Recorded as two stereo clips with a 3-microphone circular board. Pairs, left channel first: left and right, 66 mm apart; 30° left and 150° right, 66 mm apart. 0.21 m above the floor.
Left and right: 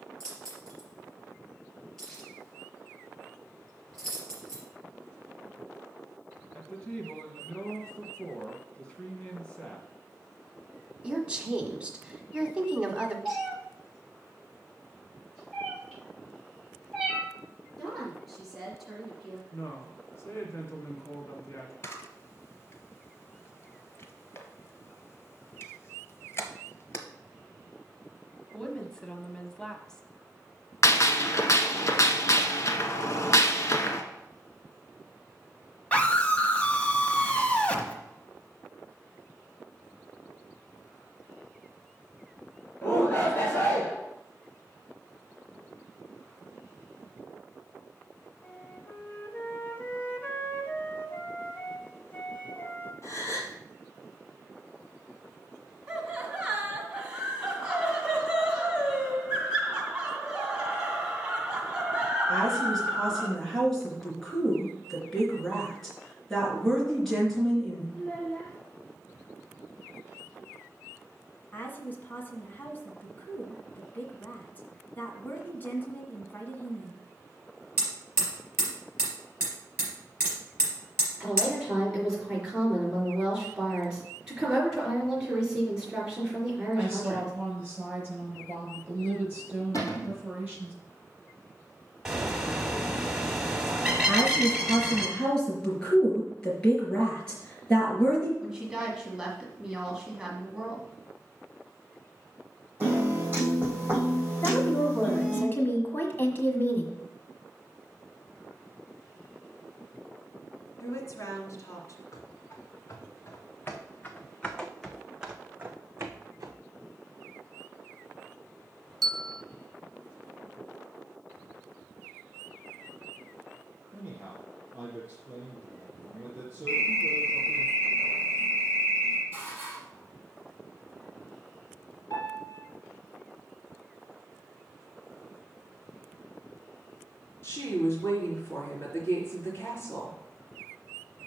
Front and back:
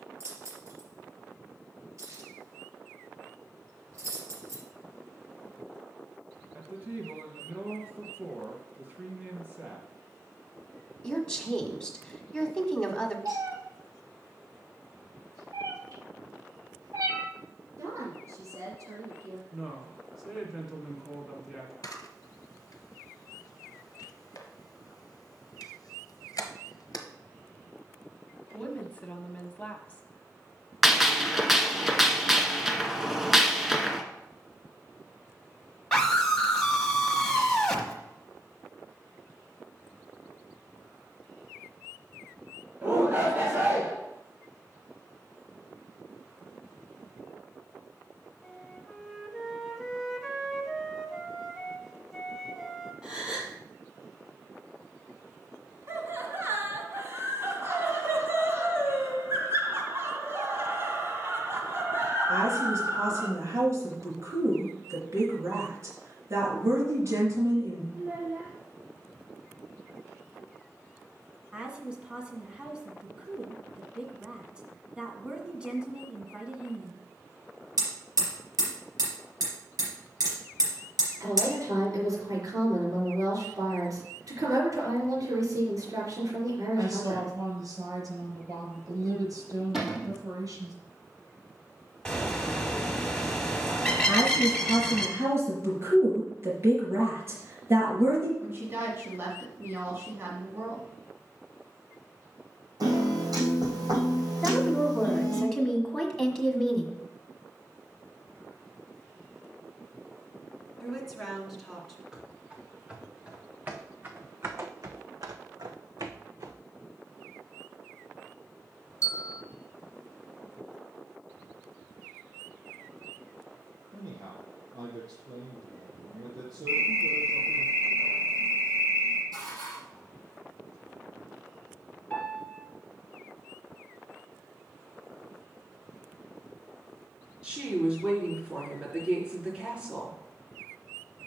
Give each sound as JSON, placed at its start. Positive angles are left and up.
{"t": 0.2, "sound": "keys jangling", "azimuth_deg": 170, "distance_m": 3.5}
{"t": 6.5, "sound": "a man speaking", "azimuth_deg": 160, "distance_m": 2.0}
{"t": 11.0, "sound": "a woman speaking", "azimuth_deg": -35, "distance_m": 1.2}
{"t": 13.2, "sound": "a cat meowing", "azimuth_deg": -175, "distance_m": 5.0}
{"t": 17.8, "sound": "a woman speaking", "azimuth_deg": 180, "distance_m": 3.0}
{"t": 19.5, "sound": "a woman speaking", "azimuth_deg": 125, "distance_m": 2.5}
{"t": 21.8, "sound": "a camera shutter", "azimuth_deg": 45, "distance_m": 0.9}
{"t": 28.5, "sound": "a woman speaking", "azimuth_deg": 25, "distance_m": 1.0}
{"t": 30.8, "sound": "a gunshot", "azimuth_deg": 120, "distance_m": 0.8}
{"t": 35.9, "sound": "a scream", "azimuth_deg": 85, "distance_m": 1.1}
{"t": 42.8, "sound": "a shout", "azimuth_deg": 150, "distance_m": 3.0}
{"t": 48.4, "sound": "a flute", "azimuth_deg": 115, "distance_m": 1.0}
{"t": 53.0, "sound": "a gasp", "azimuth_deg": 135, "distance_m": 2.0}
{"t": 55.9, "sound": "laughter", "azimuth_deg": -155, "distance_m": 2.0}
{"t": 62.3, "sound": "a woman speaking", "azimuth_deg": 175, "distance_m": 3.5}
{"t": 68.0, "sound": "a child speaking", "azimuth_deg": 155, "distance_m": 0.8}
{"t": 71.5, "sound": "a woman speaking", "azimuth_deg": 140, "distance_m": 1.7}
{"t": 77.8, "sound": "hammering", "azimuth_deg": -160, "distance_m": 4.5}
{"t": 81.2, "sound": "a woman speaking", "azimuth_deg": -170, "distance_m": 4.0}
{"t": 86.8, "sound": "a woman speaking", "azimuth_deg": -160, "distance_m": 4.0}
{"t": 89.7, "sound": "a cupboard door", "azimuth_deg": 125, "distance_m": 2.5}
{"t": 92.0, "sound": "a bird", "azimuth_deg": -30, "distance_m": 1.5}
{"t": 94.1, "sound": "a woman speaking", "azimuth_deg": 165, "distance_m": 4.0}
{"t": 98.4, "sound": "a woman speaking", "azimuth_deg": -165, "distance_m": 1.8}
{"t": 102.8, "sound": "a piano", "azimuth_deg": -150, "distance_m": 3.0}
{"t": 104.4, "sound": "a woman speaking", "azimuth_deg": 105, "distance_m": 1.6}
{"t": 110.8, "sound": "a woman speaking", "azimuth_deg": 115, "distance_m": 2.0}
{"t": 112.1, "sound": "running footsteps", "azimuth_deg": 130, "distance_m": 2.0}
{"t": 119.0, "sound": "a bell", "azimuth_deg": 0, "distance_m": 0.9}
{"t": 123.9, "sound": "a man speaking", "azimuth_deg": -150, "distance_m": 4.0}
{"t": 126.7, "sound": "an alarm", "azimuth_deg": 155, "distance_m": 3.5}
{"t": 129.3, "sound": "dishes clattering", "azimuth_deg": -150, "distance_m": 5.0}
{"t": 132.1, "sound": "a piano", "azimuth_deg": 95, "distance_m": 3.0}
{"t": 137.4, "sound": "a woman speaking", "azimuth_deg": 135, "distance_m": 3.5}